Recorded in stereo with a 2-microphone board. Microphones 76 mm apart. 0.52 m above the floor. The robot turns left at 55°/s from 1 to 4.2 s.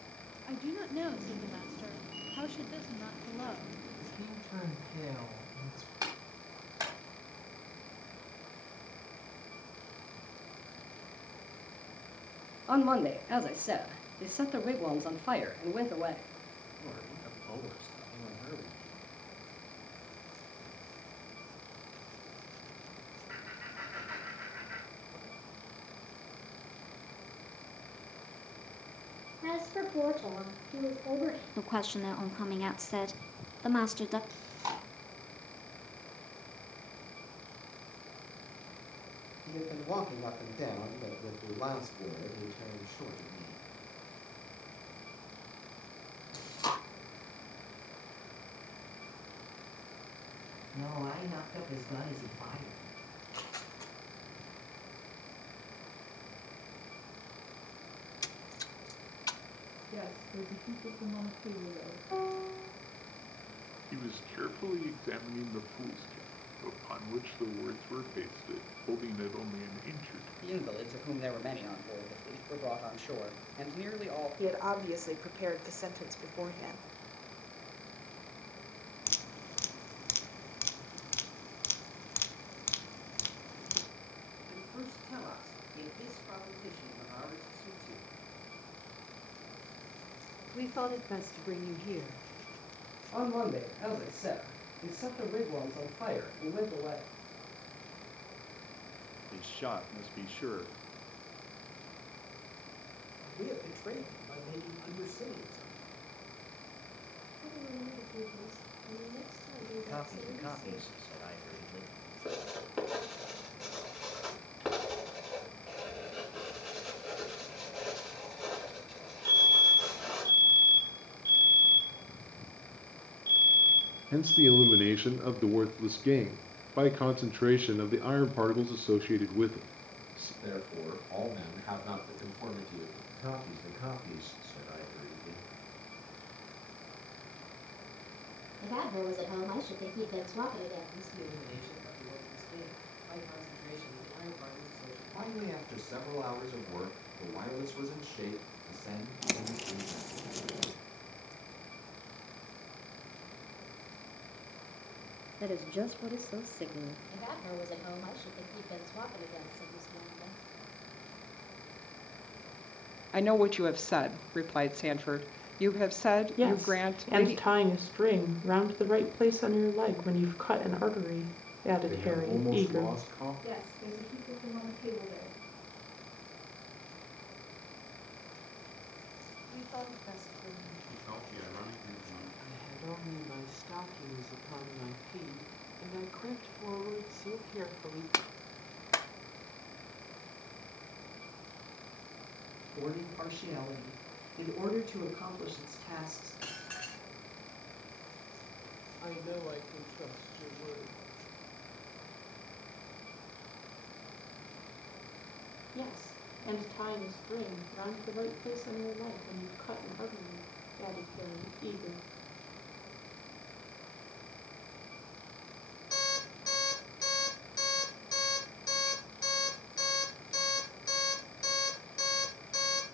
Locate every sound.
0.5 s a woman speaking: 20° right (ahead or behind), 1.1 m; by 3.7 s 25° left (ahead or behind), 1.1 m
4.0 s a woman speaking: 50° right (ahead or behind), 3.5 m; by 5.9 s 60° right (ahead or behind), 3.5 m
6.0 s a clap: 55° right (ahead or behind), 3.5 m
12.7 s a man speaking: 20° right (ahead or behind), 1.3 m
16.8 s a man speaking: 20° left (ahead or behind), 2.5 m
23.3 s laughter: 35° right (ahead or behind), 3 m
29.4 s a woman speaking: 30° right (ahead or behind), 2.0 m
31.6 s a woman speaking: 5° left (ahead or behind), 0.7 m
34.3 s chewing: 60° right (ahead or behind), 4.5 m
39.5 s a man speaking: 60° left (ahead or behind), 2.5 m
46.3 s chewing: 70° left (ahead or behind), 4 m
50.7 s a man speaking: 65° right (ahead or behind), 4.5 m
53.1 s tearing paper: 55° left (ahead or behind), 1.9 m
58.0 s a splash: 55° left (ahead or behind), 0.7 m
59.9 s a woman speaking: 75° right (ahead or behind), 8.5 m
62.1 s a piano: centre (ahead or behind), 2.5 m
63.9 s a man speaking: 20° right (ahead or behind), 1.0 m
70.4 s a man speaking: 5° right (ahead or behind), 2.0 m
74.4 s a woman speaking: 40° right (ahead or behind), 1.4 m
79.1 s dripping: 30° left (ahead or behind), 0.6 m
84.5 s a man speaking: 40° right (ahead or behind), 5.5 m
90.5 s a woman speaking: 25° left (ahead or behind), 1.2 m
93.1 s a man speaking: 15° right (ahead or behind), 3 m
99.3 s a man speaking: 15° left (ahead or behind), 1.1 m
103.2 s a man speaking: 30° left (ahead or behind), 3 m
107.4 s a woman speaking: 50° right (ahead or behind), 2.5 m
109.8 s a man speaking: 15° left (ahead or behind), 2 m
112.2 s writing: 5° right (ahead or behind), 5 m
119.2 s a fire alarm: 55° right (ahead or behind), 8.5 m
124.1 s a man speaking: 20° right (ahead or behind), 0.7 m
130.4 s a man speaking: 75° right (ahead or behind), 3.5 m
133.1 s a man speaking: 75° right (ahead or behind), 6.5 m
138.6 s a woman speaking: 65° right (ahead or behind), 7.5 m
140.9 s a man speaking: 30° right (ahead or behind), 5 m
145.1 s a man speaking: 70° right (ahead or behind), 3.5 m
149.2 s a bird: centre (ahead or behind), 1.0 m
155.4 s a woman speaking: 25° right (ahead or behind), 1.0 m
157.1 s a woman speaking: 65° left (ahead or behind), 2.5 m
163.1 s a woman speaking: 10° left (ahead or behind), 0.7 m
166.4 s a woman speaking: 25° right (ahead or behind), 1.6 m
171.9 s a man speaking: 45° right (ahead or behind), 1.5 m
173.4 s a woman speaking: 85° right, 7.5 m
179.5 s a woman speaking: 40° left (ahead or behind), 2.5 m
180.9 s a man speaking: 75° right (ahead or behind), 7 m
182.4 s a woman speaking: 10° right (ahead or behind), 1.5 m
188.1 s a clap: 45° left (ahead or behind), 0.7 m
192.8 s a man speaking: 75° right (ahead or behind), 4.5 m
196.4 s dishes clattering: 15° left (ahead or behind), 4 m
199.0 s a woman speaking: 40° left (ahead or behind), 1.8 m
205.8 s a woman speaking: 80° left, 4.5 m
215.9 s an alarm clock: 65° left (ahead or behind), 3.5 m